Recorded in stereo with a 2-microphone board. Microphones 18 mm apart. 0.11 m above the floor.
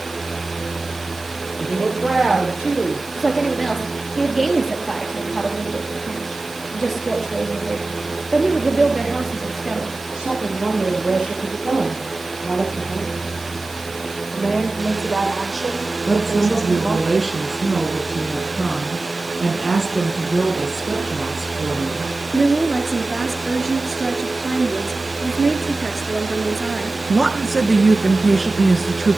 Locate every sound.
1.6 s a woman speaking: 55° right (ahead or behind), 3 m
3.2 s a woman speaking: 10° right (ahead or behind), 2.5 m
10.1 s a woman speaking: 50° right (ahead or behind), 5 m
14.3 s a woman speaking: centre (ahead or behind), 3.5 m
16.1 s a woman speaking: 20° left (ahead or behind), 3.5 m
22.3 s a woman speaking: 15° left (ahead or behind), 1.4 m
27.1 s a woman speaking: 10° right (ahead or behind), 1.1 m